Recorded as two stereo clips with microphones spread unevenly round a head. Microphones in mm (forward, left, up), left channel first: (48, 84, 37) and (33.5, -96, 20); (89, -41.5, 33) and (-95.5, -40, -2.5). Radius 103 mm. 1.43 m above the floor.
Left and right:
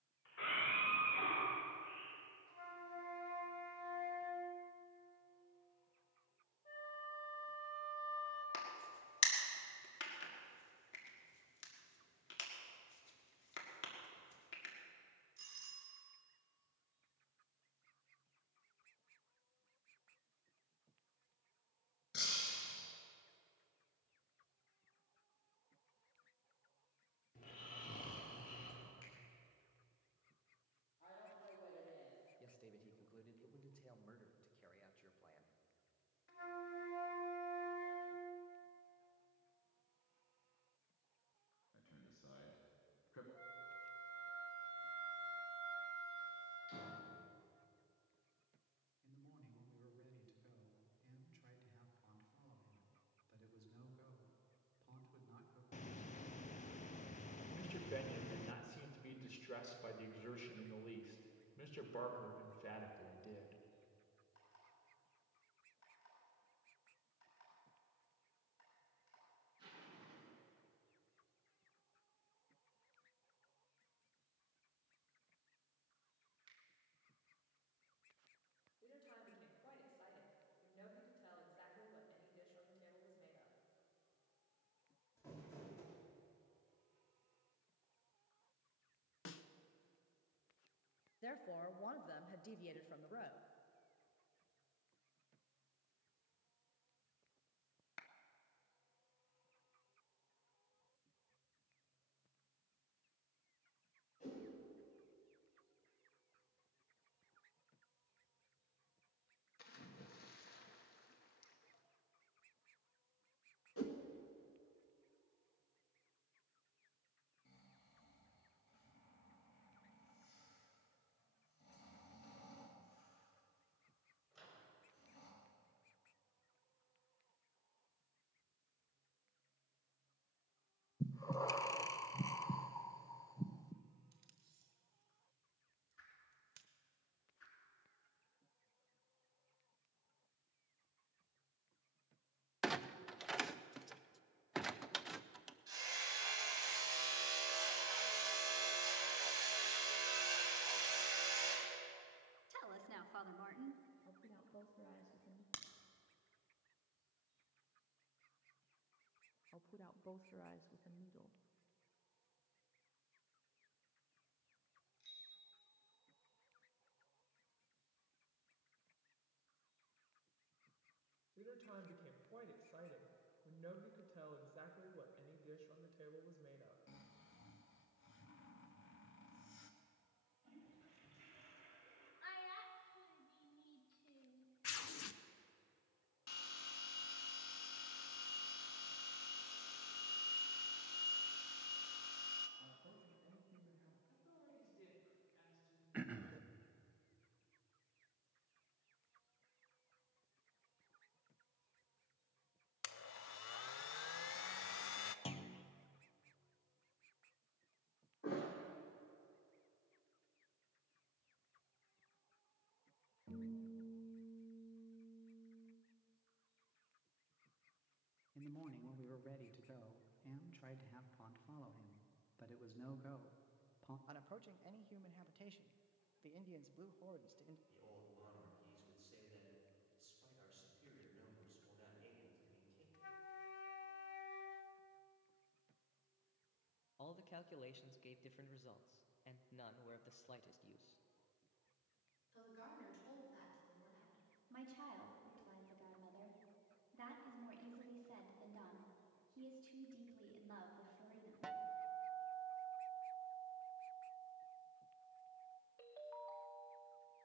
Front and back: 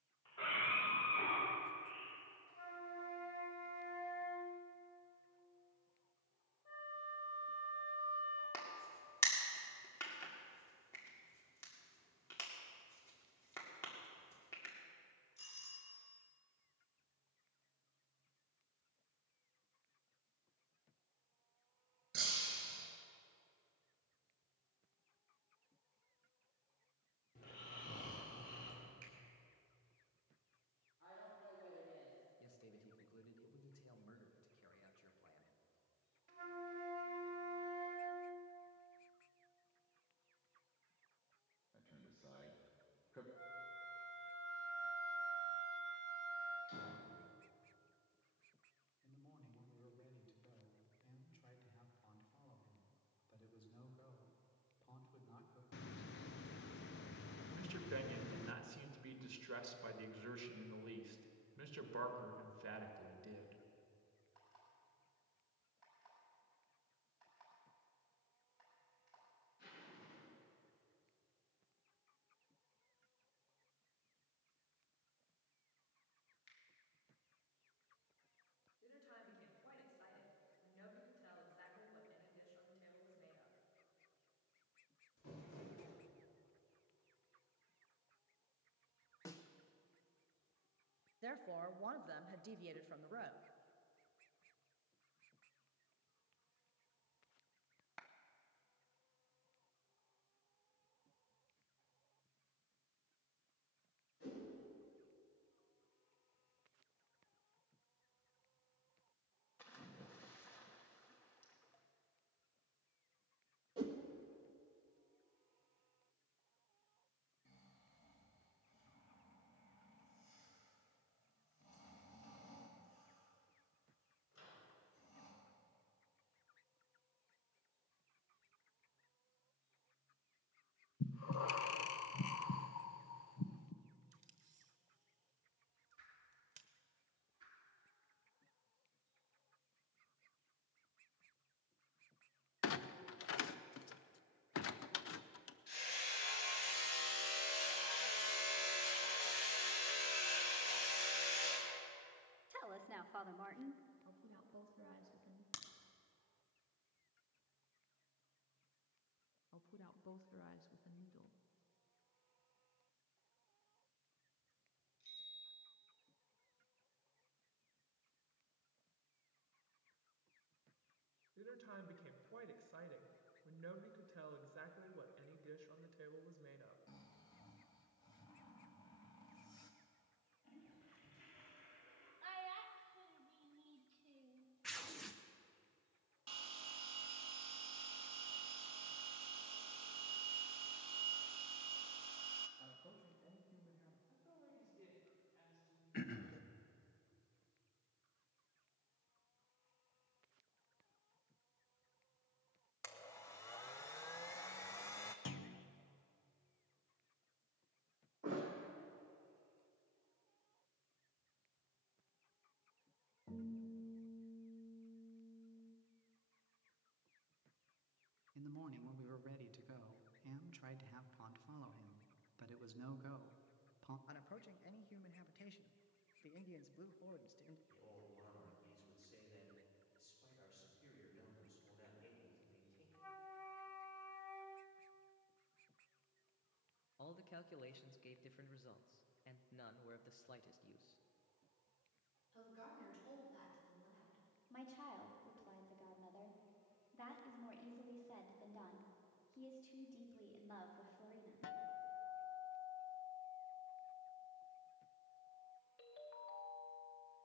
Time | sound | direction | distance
0.2 | a scream | 70° left | 7.5 m
2.5 | a flute | 50° left | 5.5 m
6.7 | a flute | 45° left | 3.5 m
8.5 | a crack | 75° left | 1.8 m
15.4 | a doorbell | 60° right | 4 m
22.1 | breaking glass | 125° left | 5.5 m
27.4 | snoring | 45° left | 2 m
29.0 | a finger snap | 125° left | 3.5 m
31.0 | a woman speaking | 40° left | 3.5 m
32.4 | a man speaking | straight ahead | 1.6 m
36.3 | a flute | 120° left | 1.6 m
41.7 | a man speaking | 80° left | 1.3 m
43.4 | a flute | 10° left | 7.5 m
46.7 | a door slam | 45° left | 7.5 m
49.0 | a man speaking | 65° right | 3 m
55.7 | a hiss | 35° left | 0.6 m
57.5 | a man speaking | 145° left | 1.6 m
64.3 | an alarm clock | 85° left | 6 m
69.6 | a zipper | 30° right | 6.5 m
76.5 | a finger snap | 30° right | 2.5 m
78.8 | a woman speaking | 25° left | 4 m
85.2 | crumpling | 10° left | 3.5 m
89.2 | a snare drum | 75° left | 0.6 m
91.2 | a woman speaking | 140° left | 0.6 m
98.0 | a clap | 80° left | 0.5 m
104.2 | a whoosh | 40° left | 6 m
109.6 | a splash | 70° left | 1.0 m
113.8 | a whoosh | 110° left | 1.3 m
117.5 | snoring | 55° left | 2.5 m
124.3 | a microwave | 5° right | 5.5 m
131.0 | breathing | 10° left | 0.6 m
134.1 | tape being pulled | 135° right | 0.9 m
136.0 | a whoosh | 105° left | 3.5 m
142.6 | a clunk | 5° right | 0.5 m
145.7 | hammering | 25° right | 3 m
152.5 | a woman speaking | 100° right | 1.1 m
154.1 | a woman speaking | 145° left | 1.0 m
155.5 | a crack | 5° left | 0.8 m
159.5 | a woman speaking | 5° left | 0.5 m
165.0 | a bicycle bell | 60° left | 4 m
171.4 | a woman speaking | 160° right | 0.9 m
176.9 | snoring | 75° left | 1.0 m
180.4 | a toilet flushing | 40° right | 6.5 m
182.2 | a child speaking | 115° left | 1.0 m
184.6 | tearing paper | 85° left | 0.6 m
186.3 | a bell | 125° left | 0.7 m
192.6 | a man speaking | 80° right | 3 m
194.1 | a woman speaking | 75° left | 4.5 m
195.9 | throat clearing | 10° right | 0.9 m
202.8 | a blender | 80° left | 0.5 m
205.2 | a clunk | 30° left | 0.6 m
208.2 | a thud | 120° left | 3 m
213.3 | a guitar | 60° right | 3 m
218.3 | a man speaking | 165° left | 0.8 m
224.1 | a man speaking | 30° right | 0.8 m
227.7 | a man speaking | 40° right | 5.5 m
232.9 | a flute | 75° left | 0.6 m
237.0 | a man speaking | 40° left | 0.7 m
242.3 | a woman speaking | 55° left | 6.5 m
244.5 | a woman speaking | 50° right | 3.5 m
251.4 | a guitar | 10° right | 0.7 m
255.8 | a ringtone | 15° left | 1.6 m